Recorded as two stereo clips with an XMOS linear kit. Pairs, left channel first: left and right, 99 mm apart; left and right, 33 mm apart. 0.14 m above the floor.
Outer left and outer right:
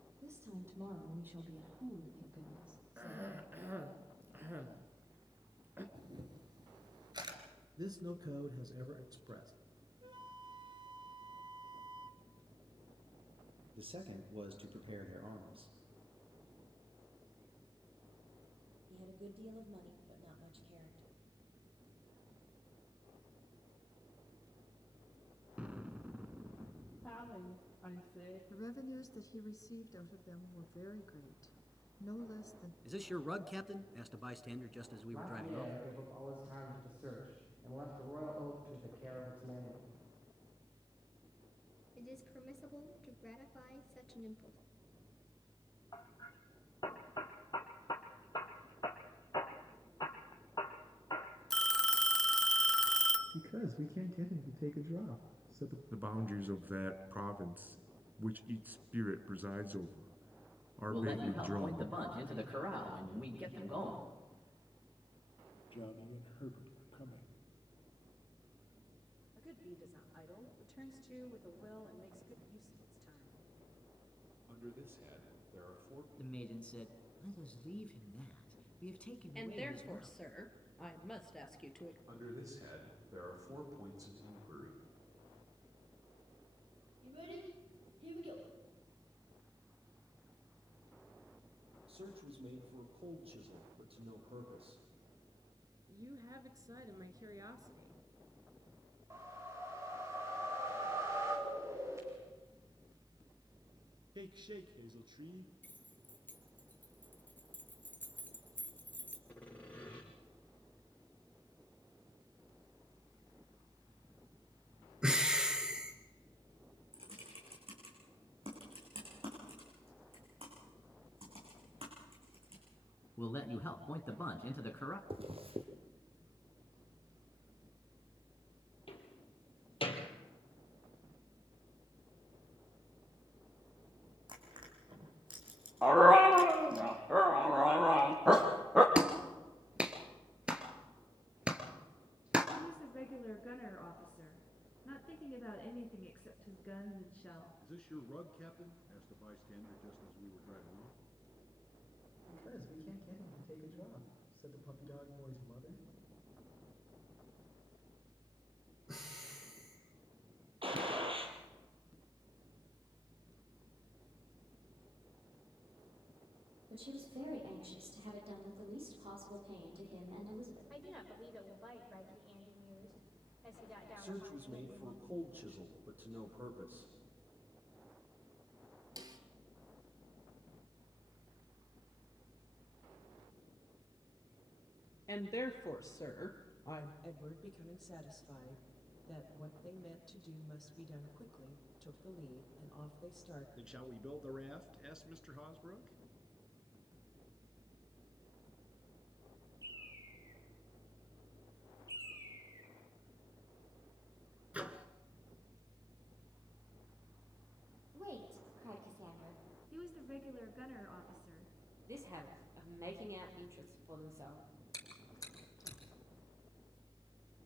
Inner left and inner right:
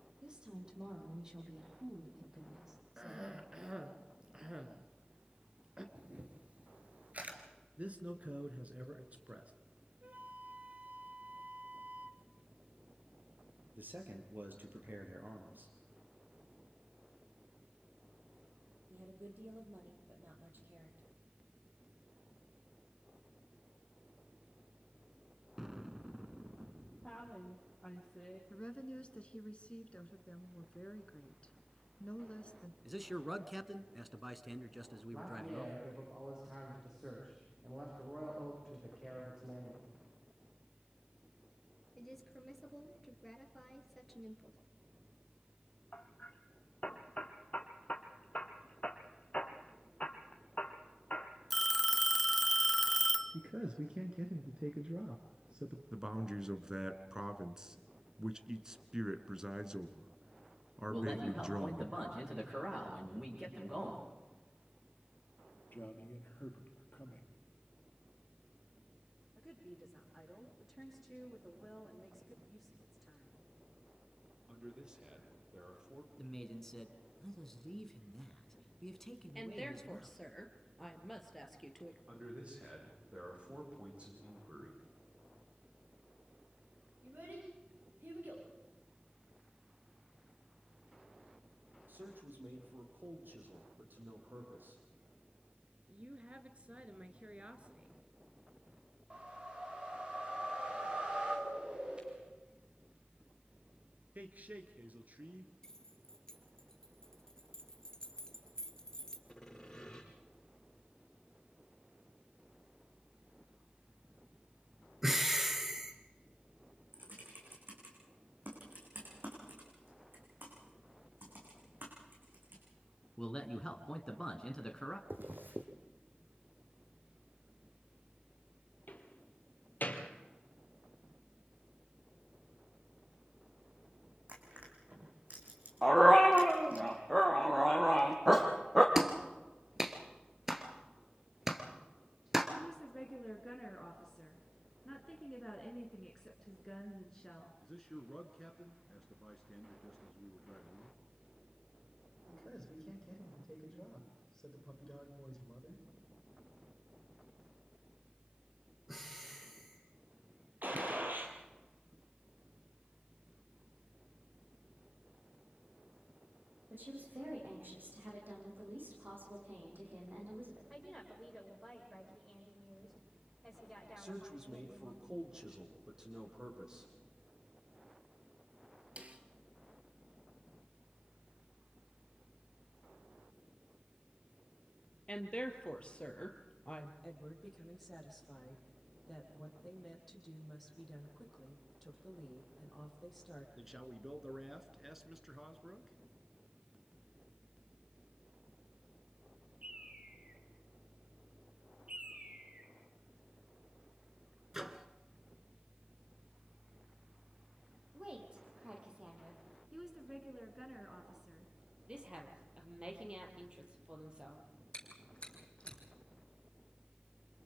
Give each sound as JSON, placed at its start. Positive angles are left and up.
{"t": 0.2, "sound": "a woman speaking", "side_deg": -25, "distance_m": 5.0}
{"t": 3.0, "sound": "a cough", "side_deg": -20, "distance_m": 2.5}
{"t": 6.0, "sound": "a camera shutter", "side_deg": -45, "distance_m": 2.5}
{"t": 7.8, "sound": "a man speaking", "side_deg": -45, "distance_m": 2.0}
{"t": 10.0, "sound": "a flute", "side_deg": -55, "distance_m": 0.9}
{"t": 13.8, "sound": "a man speaking", "side_deg": -70, "distance_m": 3.0}
{"t": 18.9, "sound": "a woman speaking", "side_deg": -70, "distance_m": 4.0}
{"t": 25.6, "sound": "an explosion", "side_deg": -15, "distance_m": 1.2}
{"t": 27.0, "sound": "a woman speaking", "side_deg": 10, "distance_m": 4.5}
{"t": 28.5, "sound": "a woman speaking", "side_deg": 35, "distance_m": 1.4}
{"t": 32.9, "sound": "a man speaking", "side_deg": 0, "distance_m": 1.2}
{"t": 35.1, "sound": "a man speaking", "side_deg": -15, "distance_m": 6.5}
{"t": 42.0, "sound": "a woman speaking", "side_deg": 5, "distance_m": 3.0}
{"t": 45.9, "sound": "hammering", "side_deg": 40, "distance_m": 1.6}
{"t": 51.5, "sound": "a phone ringing", "side_deg": 5, "distance_m": 0.9}
{"t": 53.3, "sound": "a man speaking", "side_deg": -30, "distance_m": 1.6}
{"t": 55.9, "sound": "a man speaking", "side_deg": -20, "distance_m": 1.5}
{"t": 60.9, "sound": "a man speaking", "side_deg": -25, "distance_m": 7.5}
{"t": 65.7, "sound": "a man speaking", "side_deg": 65, "distance_m": 3.0}
{"t": 69.3, "sound": "a woman speaking", "side_deg": -5, "distance_m": 7.0}
{"t": 74.5, "sound": "a man speaking", "side_deg": -25, "distance_m": 3.5}
{"t": 76.2, "sound": "a man speaking", "side_deg": 10, "distance_m": 1.7}
{"t": 79.3, "sound": "a woman speaking", "side_deg": 5, "distance_m": 2.5}
{"t": 82.1, "sound": "a man speaking", "side_deg": -35, "distance_m": 7.5}
{"t": 87.0, "sound": "a child speaking", "side_deg": -75, "distance_m": 10.0}
{"t": 91.9, "sound": "a man speaking", "side_deg": -75, "distance_m": 5.0}
{"t": 95.9, "sound": "a woman speaking", "side_deg": -40, "distance_m": 1.7}
{"t": 99.1, "sound": "a whoosh", "side_deg": -30, "distance_m": 4.5}
{"t": 104.2, "sound": "a man speaking", "side_deg": -50, "distance_m": 2.0}
{"t": 105.6, "sound": "keys jangling", "side_deg": 20, "distance_m": 1.5}
{"t": 109.3, "sound": "sawing", "side_deg": 15, "distance_m": 6.0}
{"t": 115.0, "sound": "breathing", "side_deg": -5, "distance_m": 1.9}
{"t": 116.9, "sound": "typing on a keyboard", "side_deg": -75, "distance_m": 7.0}
{"t": 123.2, "sound": "a man speaking", "side_deg": 25, "distance_m": 1.5}
{"t": 125.1, "sound": "a zipper", "side_deg": -75, "distance_m": 2.0}
{"t": 128.9, "sound": "a door slam", "side_deg": 65, "distance_m": 2.5}
{"t": 134.3, "sound": "crushing", "side_deg": -55, "distance_m": 4.0}
{"t": 135.8, "sound": "a dog barking", "side_deg": -10, "distance_m": 3.0}
{"t": 138.9, "sound": "a clap", "side_deg": -10, "distance_m": 2.0}
{"t": 142.6, "sound": "a woman speaking", "side_deg": 15, "distance_m": 2.0}
{"t": 147.6, "sound": "a man speaking", "side_deg": 10, "distance_m": 1.8}
{"t": 152.3, "sound": "a man speaking", "side_deg": 15, "distance_m": 6.5}
{"t": 158.9, "sound": "breathing", "side_deg": -5, "distance_m": 4.5}
{"t": 160.6, "sound": "a gunshot", "side_deg": -65, "distance_m": 3.0}
{"t": 166.7, "sound": "a woman speaking", "side_deg": -70, "distance_m": 8.0}
{"t": 170.7, "sound": "a woman speaking", "side_deg": 0, "distance_m": 7.0}
{"t": 174.0, "sound": "a man speaking", "side_deg": -20, "distance_m": 6.0}
{"t": 179.0, "sound": "a snare drum", "side_deg": -40, "distance_m": 1.7}
{"t": 185.1, "sound": "a woman speaking", "side_deg": 35, "distance_m": 2.5}
{"t": 187.0, "sound": "a woman speaking", "side_deg": 5, "distance_m": 5.0}
{"t": 193.6, "sound": "a man speaking", "side_deg": -5, "distance_m": 1.6}
{"t": 199.6, "sound": "a bird", "side_deg": -40, "distance_m": 2.5}
{"t": 204.5, "sound": "a microwave", "side_deg": -15, "distance_m": 1.2}
{"t": 207.9, "sound": "a woman speaking", "side_deg": -30, "distance_m": 5.0}
{"t": 209.7, "sound": "a woman speaking", "side_deg": -10, "distance_m": 1.9}
{"t": 211.9, "sound": "a woman speaking", "side_deg": -30, "distance_m": 4.0}
{"t": 214.7, "sound": "chewing", "side_deg": 35, "distance_m": 3.0}